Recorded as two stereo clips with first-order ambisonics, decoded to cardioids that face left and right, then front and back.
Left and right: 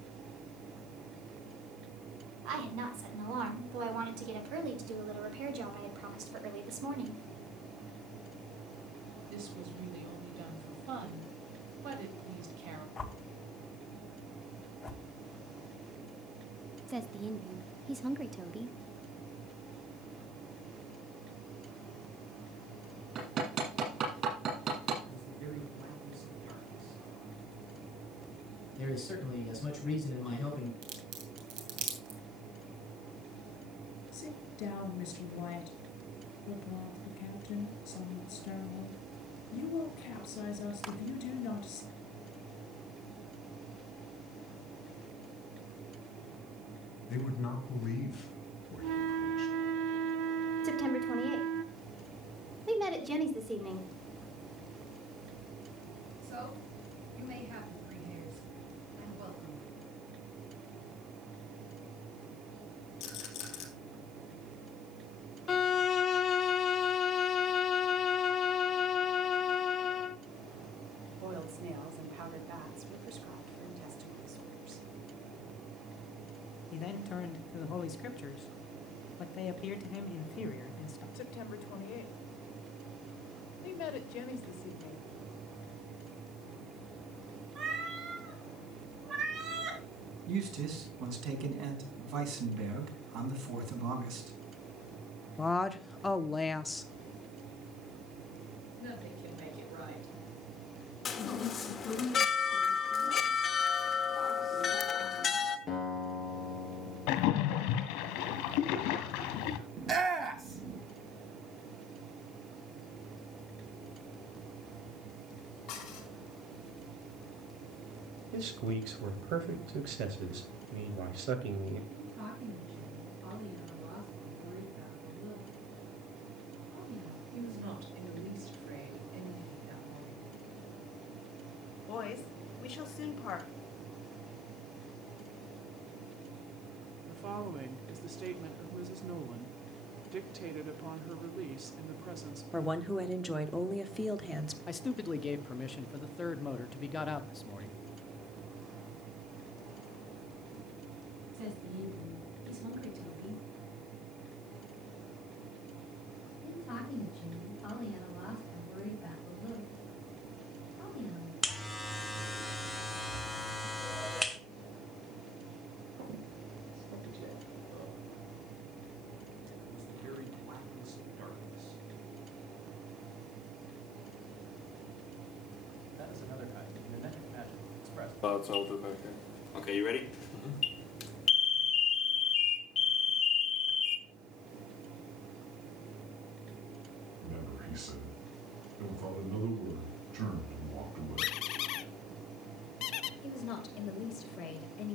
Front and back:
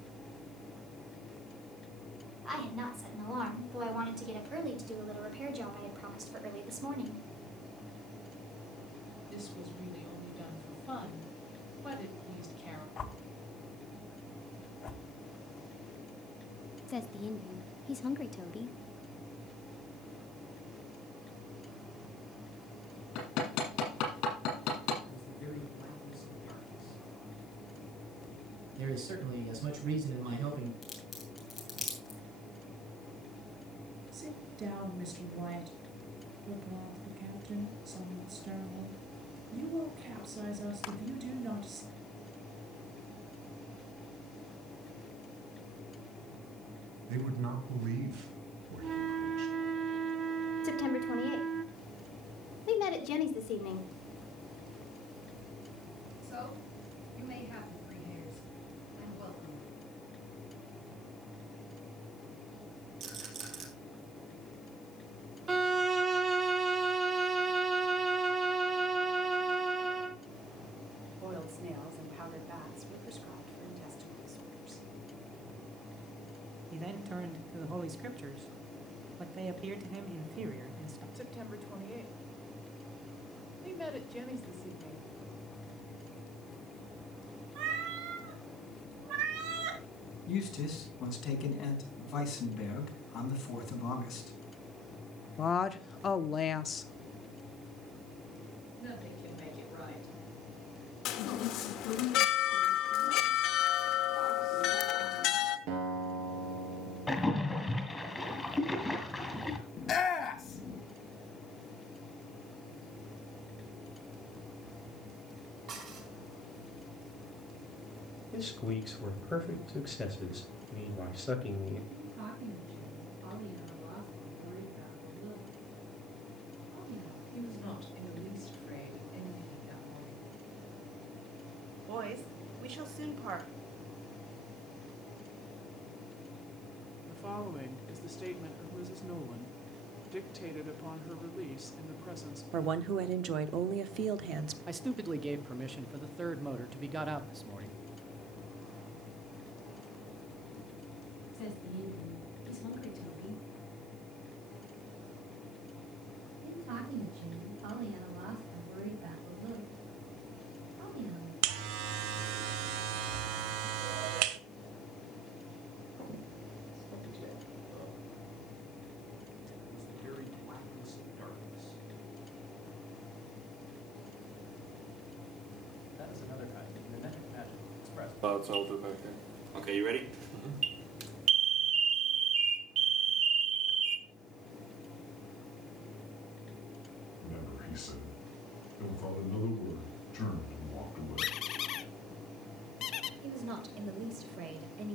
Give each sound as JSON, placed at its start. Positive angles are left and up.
{"t": 2.5, "sound": "a woman speaking", "azimuth_deg": -100, "distance_m": 4.0}
{"t": 9.3, "sound": "a woman speaking", "azimuth_deg": -95, "distance_m": 3.0}
{"t": 13.0, "sound": "a whoosh", "azimuth_deg": 30, "distance_m": 1.0}
{"t": 16.9, "sound": "a woman speaking", "azimuth_deg": -35, "distance_m": 0.6}
{"t": 23.1, "sound": "hammering", "azimuth_deg": -35, "distance_m": 5.5}
{"t": 25.1, "sound": "a man speaking", "azimuth_deg": -80, "distance_m": 8.0}
{"t": 28.8, "sound": "a man speaking", "azimuth_deg": -175, "distance_m": 6.0}
{"t": 30.8, "sound": "a crack", "azimuth_deg": -80, "distance_m": 2.5}
{"t": 34.1, "sound": "a woman speaking", "azimuth_deg": 115, "distance_m": 4.5}
{"t": 40.8, "sound": "crushing", "azimuth_deg": -20, "distance_m": 1.8}
{"t": 47.1, "sound": "a man speaking", "azimuth_deg": 160, "distance_m": 3.0}
{"t": 48.8, "sound": "a flute", "azimuth_deg": -115, "distance_m": 0.6}
{"t": 50.6, "sound": "a woman speaking", "azimuth_deg": -15, "distance_m": 1.9}
{"t": 56.2, "sound": "a woman speaking", "azimuth_deg": -95, "distance_m": 8.0}
{"t": 63.0, "sound": "a rattle", "azimuth_deg": 135, "distance_m": 3.5}
{"t": 65.5, "sound": "a violin", "azimuth_deg": 120, "distance_m": 0.6}
{"t": 71.2, "sound": "a woman speaking", "azimuth_deg": -115, "distance_m": 2.5}
{"t": 76.7, "sound": "a man speaking", "azimuth_deg": 125, "distance_m": 1.1}
{"t": 81.2, "sound": "a woman speaking", "azimuth_deg": 95, "distance_m": 2.0}
{"t": 87.5, "sound": "a cat meowing", "azimuth_deg": -150, "distance_m": 2.0}
{"t": 90.3, "sound": "a man speaking", "azimuth_deg": -60, "distance_m": 3.5}
{"t": 95.4, "sound": "a woman speaking", "azimuth_deg": 20, "distance_m": 0.7}
{"t": 98.8, "sound": "a woman speaking", "azimuth_deg": -90, "distance_m": 8.5}
{"t": 101.0, "sound": "a chime", "azimuth_deg": 25, "distance_m": 1.0}
{"t": 105.7, "sound": "a guitar", "azimuth_deg": 170, "distance_m": 3.0}
{"t": 107.1, "sound": "a splash", "azimuth_deg": 85, "distance_m": 1.7}
{"t": 109.8, "sound": "a shout", "azimuth_deg": -45, "distance_m": 0.8}
{"t": 115.7, "sound": "dishes clattering", "azimuth_deg": 135, "distance_m": 3.0}
{"t": 118.3, "sound": "a man speaking", "azimuth_deg": -90, "distance_m": 2.5}
{"t": 121.9, "sound": "a woman speaking", "azimuth_deg": -145, "distance_m": 5.0}
{"t": 127.3, "sound": "a woman speaking", "azimuth_deg": -95, "distance_m": 7.5}
{"t": 131.9, "sound": "a woman speaking", "azimuth_deg": 145, "distance_m": 2.0}
{"t": 137.1, "sound": "a woman speaking", "azimuth_deg": -95, "distance_m": 0.9}
{"t": 142.5, "sound": "a woman speaking", "azimuth_deg": -175, "distance_m": 0.9}
{"t": 144.7, "sound": "a man speaking", "azimuth_deg": 130, "distance_m": 0.7}
{"t": 151.3, "sound": "a woman speaking", "azimuth_deg": -85, "distance_m": 6.5}
{"t": 156.4, "sound": "a woman speaking", "azimuth_deg": 180, "distance_m": 4.0}
{"t": 161.4, "sound": "a buzzer", "azimuth_deg": 180, "distance_m": 1.0}
{"t": 166.0, "sound": "a squeak", "azimuth_deg": -105, "distance_m": 6.5}
{"t": 169.7, "sound": "a man speaking", "azimuth_deg": -105, "distance_m": 3.5}
{"t": 176.0, "sound": "a man speaking", "azimuth_deg": -60, "distance_m": 4.0}
{"t": 178.2, "sound": "an alarm", "azimuth_deg": 140, "distance_m": 1.2}
{"t": 187.2, "sound": "a man speaking", "azimuth_deg": -75, "distance_m": 5.0}
{"t": 191.2, "sound": "a squeak", "azimuth_deg": 50, "distance_m": 0.6}
{"t": 193.2, "sound": "a woman speaking", "azimuth_deg": 145, "distance_m": 2.5}